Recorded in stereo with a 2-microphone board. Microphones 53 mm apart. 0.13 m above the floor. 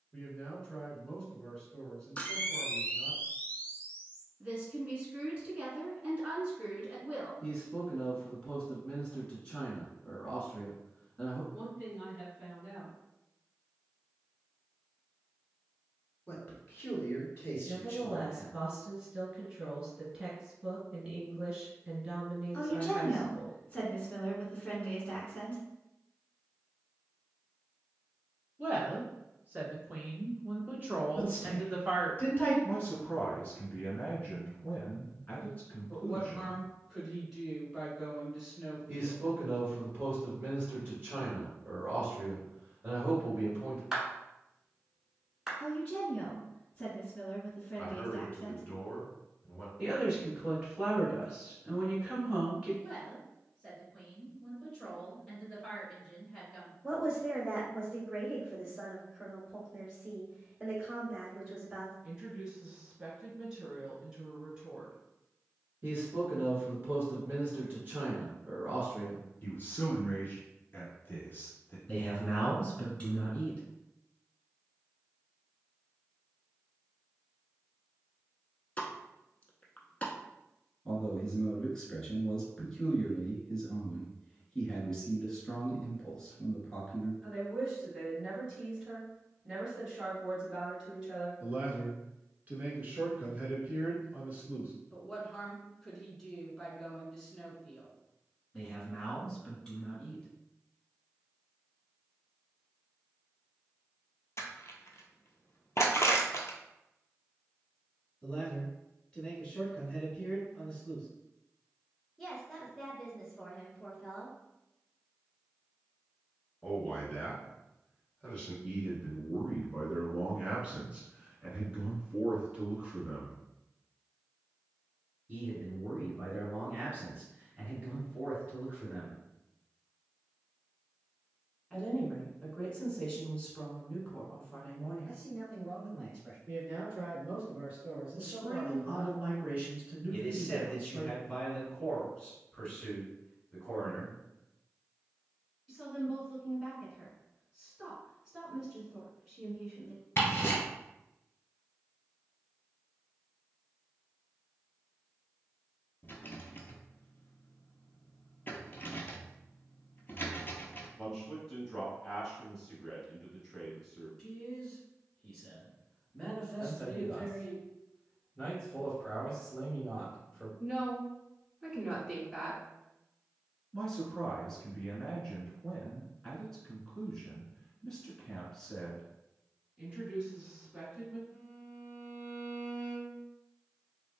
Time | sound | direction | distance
0.1 | a man speaking | 15° left (ahead or behind) | 1.3 m
2.2 | a camera shutter | 25° left (ahead or behind) | 0.6 m
4.4 | a woman speaking | 25° right (ahead or behind) | 1.3 m
7.4 | a man speaking | 15° left (ahead or behind) | 1.6 m
11.5 | a woman speaking | 30° right (ahead or behind) | 1.9 m
16.3 | a man speaking | 25° left (ahead or behind) | 1.2 m
17.7 | a woman speaking | 20° right (ahead or behind) | 1.6 m
22.5 | a woman speaking | 25° left (ahead or behind) | 1.1 m
28.6 | a woman speaking | 35° right (ahead or behind) | 1.3 m
31.1 | a woman speaking | 35° left (ahead or behind) | 1.2 m
32.6 | a man speaking | 30° left (ahead or behind) | 1.9 m
35.9 | a woman speaking | 5° right (ahead or behind) | 1.7 m
38.9 | a man speaking | 35° right (ahead or behind) | 1.9 m
43.9 | a clap | 10° right (ahead or behind) | 1.2 m
45.6 | a woman speaking | 15° left (ahead or behind) | 1.5 m
47.8 | a man speaking | 35° left (ahead or behind) | 1.3 m
49.8 | a woman speaking | 20° right (ahead or behind) | 1.5 m
52.8 | a woman speaking | 5° right (ahead or behind) | 1.8 m
56.8 | a woman speaking | 10° right (ahead or behind) | 1.5 m
62.0 | a woman speaking | 15° right (ahead or behind) | 1.6 m
65.8 | a man speaking | 40° right (ahead or behind) | 1.5 m
69.4 | a man speaking | 40° left (ahead or behind) | 1.3 m
71.9 | a man speaking | 25° left (ahead or behind) | 1.8 m
78.8 | a pop | 30° left (ahead or behind) | 0.6 m
80.8 | a man speaking | 10° left (ahead or behind) | 1.5 m
87.2 | a woman speaking | 15° right (ahead or behind) | 1.8 m
91.4 | a man speaking | 35° right (ahead or behind) | 1.2 m
94.9 | a woman speaking | 5° left (ahead or behind) | 1.1 m
98.5 | a man speaking | 10° left (ahead or behind) | 1.8 m
104.4 | crushing | 65° left (ahead or behind) | 0.5 m
108.2 | a man speaking | 10° left (ahead or behind) | 1.3 m
112.2 | a woman speaking | 10° left (ahead or behind) | 1.8 m
116.6 | a man speaking | 15° left (ahead or behind) | 1.3 m
118.6 | a man speaking | 25° right (ahead or behind) | 1.2 m
125.3 | a man speaking | 30° right (ahead or behind) | 2.0 m
131.7 | a woman speaking | 20° left (ahead or behind) | 1.2 m
135.1 | a man speaking | 5° left (ahead or behind) | 1.2 m
136.5 | a man speaking | 20° right (ahead or behind) | 2.0 m
138.2 | a man speaking | 30° right (ahead or behind) | 1.6 m
140.1 | a man speaking | 20° left (ahead or behind) | 1.4 m
145.7 | a woman speaking | 10° right (ahead or behind) | 1.5 m
150.2 | ticking | 45° left (ahead or behind) | 1.3 m
156.0 | a rattle | 45° left (ahead or behind) | 0.6 m
161.0 | a man speaking | 5° left (ahead or behind) | 1.4 m
164.2 | a man speaking | 5° left (ahead or behind) | 1.8 m
166.6 | a man speaking | 5° left (ahead or behind) | 2.0 m
170.6 | a woman speaking | 10° right (ahead or behind) | 1.2 m
173.7 | a man speaking | 10° left (ahead or behind) | 1.3 m
179.8 | a woman speaking | 20° right (ahead or behind) | 1.4 m
181.3 | a violin | 60° right (ahead or behind) | 1.1 m